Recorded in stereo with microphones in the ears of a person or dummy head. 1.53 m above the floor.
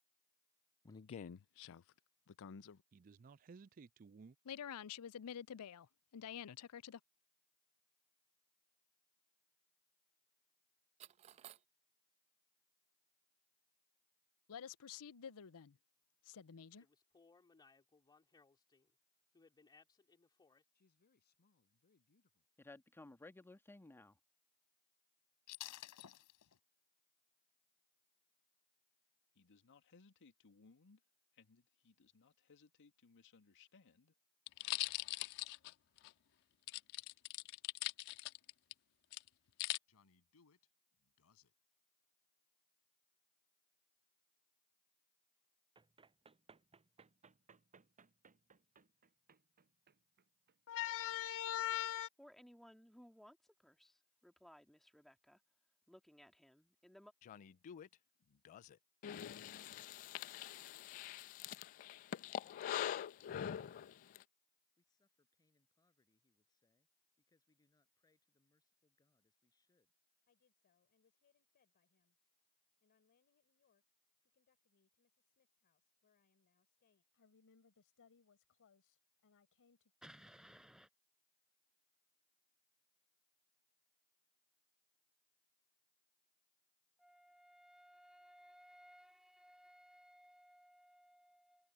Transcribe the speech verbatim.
when again shouted the guns. He does not hesitate to wound. Later on, she was admitted to bail, and Diana took her to the... Let us proceed thither, then, said the Major. It was poor, maniacal von Harrelstein, who had been absent in the forest. She is very small and very beautiful. It had become a regular thing now. He does not hesitate to wound, and he does not hesitate to misunderstand. Johnny Do It does it. For anyone who wants a purse, replied Miss Rebecca, looking at him in the... Mo- Johnny Do It does it. We suffer pain and poverty, he would say, because we do not pray to the merciful God as we should. I did so, and was hid and fed by him. And on landing at New York, he conducted me to Missus Smith's house, where I am now staying. I remember the study was close, and I came to...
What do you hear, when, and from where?
0.8 s a man speaking: 15° left (ahead or behind); by 2.8 s 60° left (ahead or behind)
2.9 s a man speaking: 40° right (ahead or behind)
4.5 s a woman speaking: 80° left
11.0 s cutlery clinking: 30° right (ahead or behind)
14.5 s a woman speaking: 65° left (ahead or behind)
16.8 s a man speaking: 15° left (ahead or behind)
20.8 s a man speaking: 45° left (ahead or behind)
22.6 s a woman speaking: 10° left (ahead or behind)
25.5 s breaking glass: 85° left
29.4 s a man speaking: 60° left (ahead or behind)
34.5 s a pop: 45° left (ahead or behind)
39.9 s a man speaking: 75° left (ahead or behind)
45.8 s running footsteps: 25° right (ahead or behind); by 51.2 s 55° right (ahead or behind)
50.7 s a siren: 65° left (ahead or behind)
52.2 s a woman speaking: centre (ahead or behind)
57.2 s a man speaking: 35° left (ahead or behind)
59.0 s breathing: 35° left (ahead or behind)
64.8 s a man speaking: 15° left (ahead or behind)
70.3 s a woman speaking: 45° left (ahead or behind)
77.1 s a woman speaking: 60° left (ahead or behind)
80.0 s an explosion: 5° right (ahead or behind)
87.0 s a flute: 5° right (ahead or behind)